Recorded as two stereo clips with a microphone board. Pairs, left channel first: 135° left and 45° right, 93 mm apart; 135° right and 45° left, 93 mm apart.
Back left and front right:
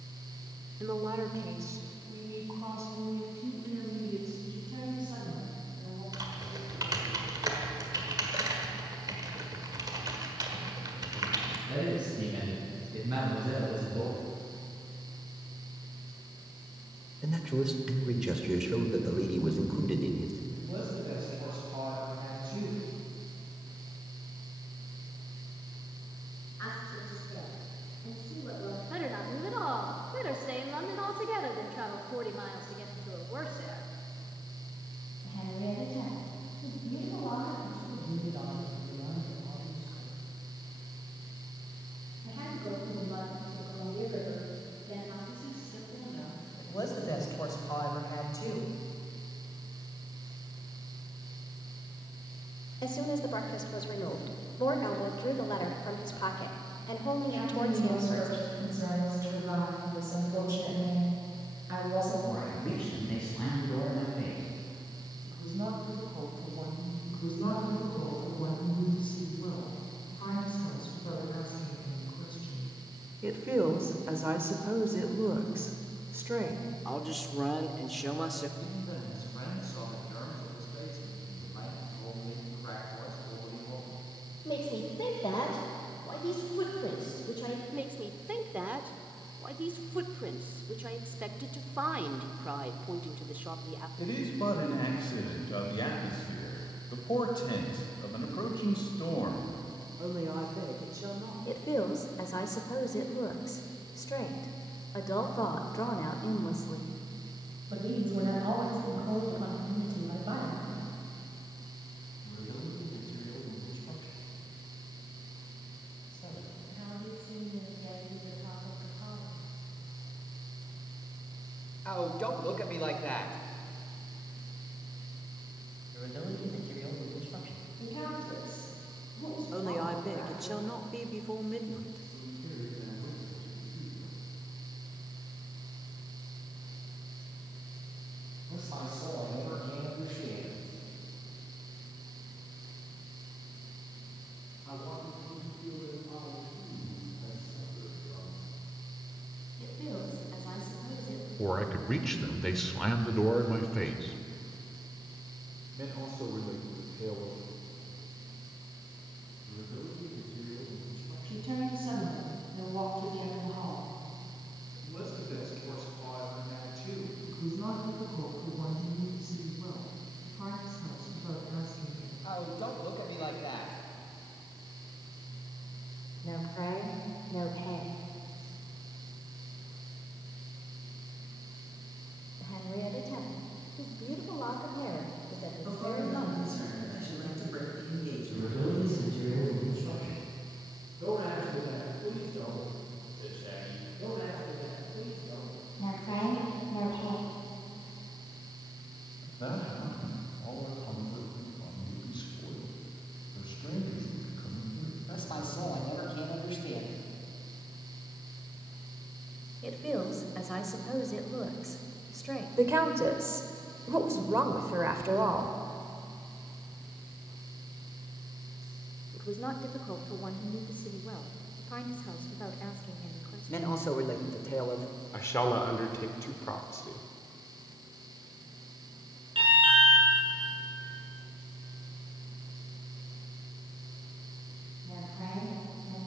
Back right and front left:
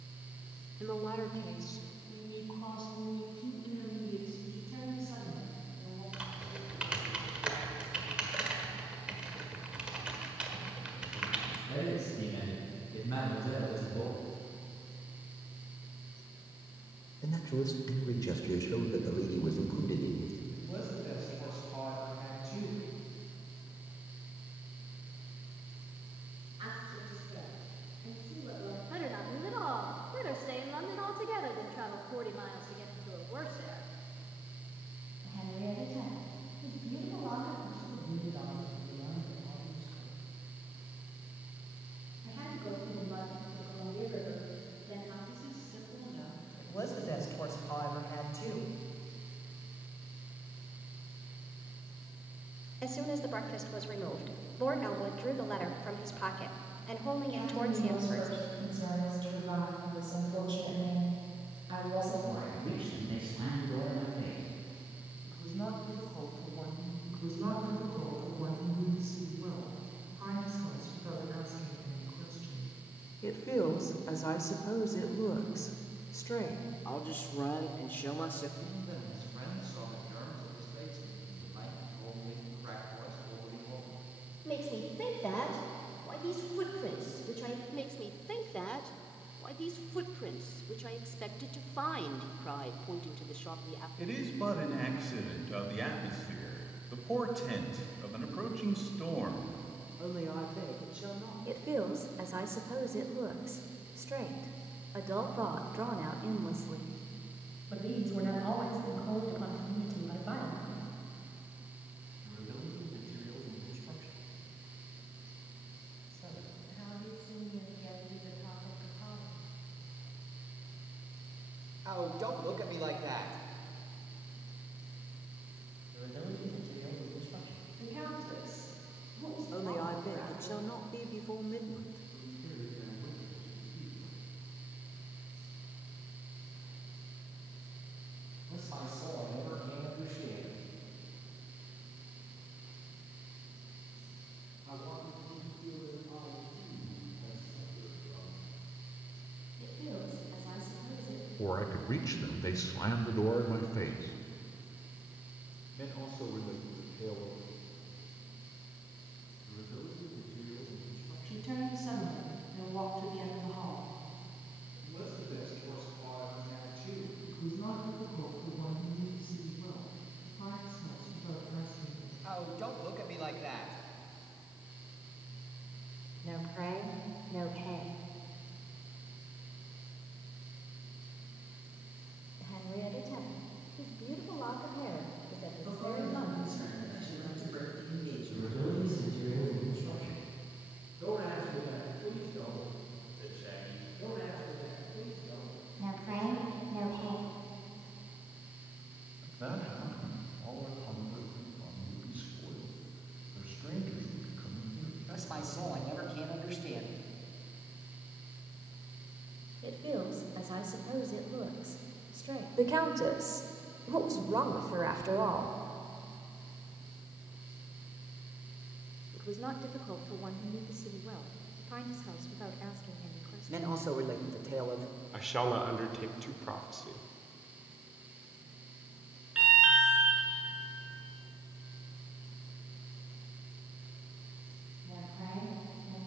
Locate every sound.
0.8 s a woman speaking: 25° right, 0.7 m; by 4.4 s 105° right, 5 m
4.5 s a woman speaking: 15° right, 4.5 m
6.1 s typing on a keyboard: 30° right, 1.5 m
11.7 s a man speaking: 80° right, 4 m
17.2 s a man speaking: 125° right, 1.5 m
20.5 s a man speaking: 40° right, 3 m
26.6 s a woman speaking: 70° left, 4.5 m
28.9 s a woman speaking: 10° left, 0.9 m
35.2 s a woman speaking: 110° left, 2.5 m
37.6 s a man speaking: straight ahead, 2 m
42.2 s a woman speaking: 10° right, 5.5 m
45.3 s a woman speaking: 60° left, 5.5 m
46.6 s a man speaking: 175° left, 2 m
52.8 s a woman speaking: 145° left, 1.1 m
57.3 s a woman speaking: 10° left, 6 m
62.2 s a man speaking: 55° left, 3 m
65.2 s a woman speaking: 55° right, 2 m
67.0 s a woman speaking: 105° left, 4.5 m
73.2 s a woman speaking: 100° right, 1.3 m
76.8 s a man speaking: 135° right, 0.8 m
78.6 s a man speaking: 85° left, 3.5 m
84.5 s a woman speaking: 150° left, 1.7 m
87.7 s a woman speaking: 75° right, 0.7 m
94.0 s a man speaking: 135° left, 1.9 m
100.0 s a woman speaking: 30° right, 1.2 m
101.5 s a woman speaking: 100° left, 1.2 m
107.7 s a woman speaking: 45° right, 2.5 m
112.2 s a man speaking: 105° left, 2.5 m
116.7 s a woman speaking: 65° right, 3 m
121.8 s a man speaking: 65° left, 1.2 m
125.9 s a man speaking: 30° left, 2.5 m
127.8 s a woman speaking: 105° left, 4 m
129.5 s a woman speaking: 130° right, 0.9 m
132.1 s a man speaking: 25° right, 4 m
138.5 s a man speaking: 10° right, 2.5 m
144.7 s a man speaking: 55° left, 6 m
149.6 s a woman speaking: 60° left, 3.5 m
151.4 s a man speaking: 140° right, 1.0 m
155.7 s a man speaking: 75° right, 1.6 m
159.5 s a man speaking: 65° right, 3.5 m
161.2 s a woman speaking: 45° right, 3 m
164.7 s a man speaking: 45° left, 6 m
167.2 s a woman speaking: 125° right, 3.5 m
172.2 s a man speaking: 130° left, 2.0 m
176.2 s a woman speaking: 125° left, 1.3 m
182.4 s a woman speaking: 175° left, 1.3 m
185.6 s a man speaking: 15° left, 5 m
188.3 s a man speaking: 5° left, 4.5 m
191.0 s a man speaking: 20° right, 6 m
194.0 s a man speaking: 50° right, 6 m
195.8 s a woman speaking: 100° left, 3.5 m
199.2 s a man speaking: 115° left, 3 m
205.1 s a man speaking: 135° left, 2 m
209.6 s a woman speaking: 45° left, 1.4 m
212.6 s a woman speaking: 5° left, 1.1 m
219.1 s a woman speaking: 110° left, 0.8 m
223.5 s a man speaking: 90° left, 1.1 m
225.1 s a man speaking: 130° left, 0.8 m
229.3 s an alarm: 35° right, 5 m
234.8 s a woman speaking: 15° left, 4 m